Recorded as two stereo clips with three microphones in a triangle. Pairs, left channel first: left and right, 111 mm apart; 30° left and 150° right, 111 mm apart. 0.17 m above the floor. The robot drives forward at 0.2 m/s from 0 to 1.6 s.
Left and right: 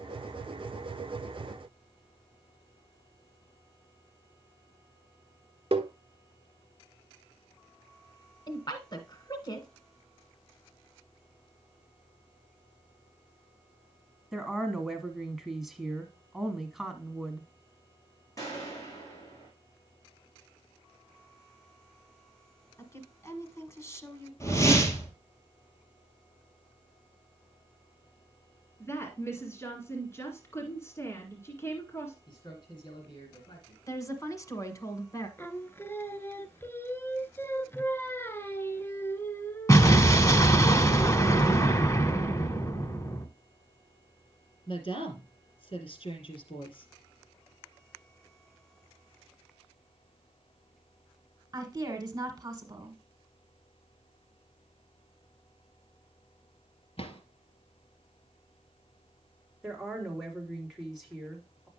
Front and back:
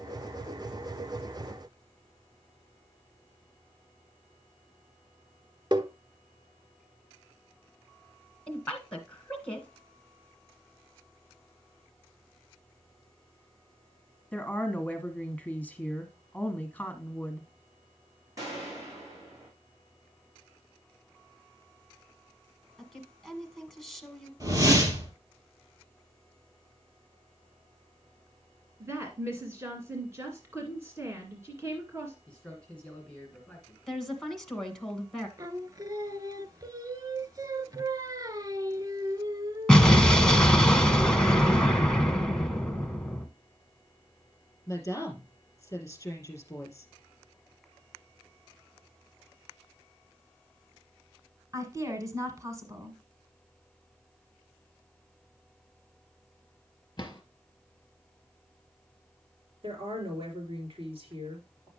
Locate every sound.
5.7 s tapping: 110° right, 0.8 m
8.5 s a woman speaking: 105° left, 1.5 m
14.3 s a woman speaking: 10° right, 1.1 m
18.4 s a gunshot: 150° left, 5.5 m
22.8 s a woman speaking: 115° left, 1.2 m
24.4 s a whoosh: 155° left, 1.9 m
28.8 s a woman speaking: 150° left, 2.0 m
32.3 s a man speaking: 105° left, 2.5 m
33.9 s a woman speaking: 115° left, 1.4 m
35.4 s singing: 160° left, 0.5 m
39.7 s an explosion: 105° left, 1.0 m
44.7 s a woman speaking: 90° left, 2.5 m
51.5 s a woman speaking: 110° right, 1.5 m
57.0 s a drawer: 80° left, 1.0 m
59.6 s a woman speaking: 175° right, 3 m